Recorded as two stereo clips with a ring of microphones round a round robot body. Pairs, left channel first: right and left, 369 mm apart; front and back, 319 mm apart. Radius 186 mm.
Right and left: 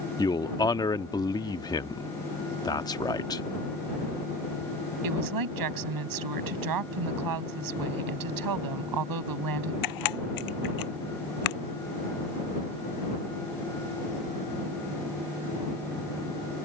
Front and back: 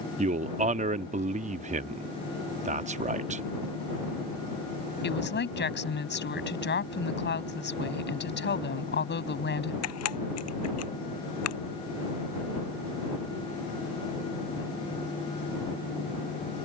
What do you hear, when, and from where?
0.2 s a man speaking: 155° right
5.0 s a woman speaking: 55° left
9.8 s a camera shutter: 55° right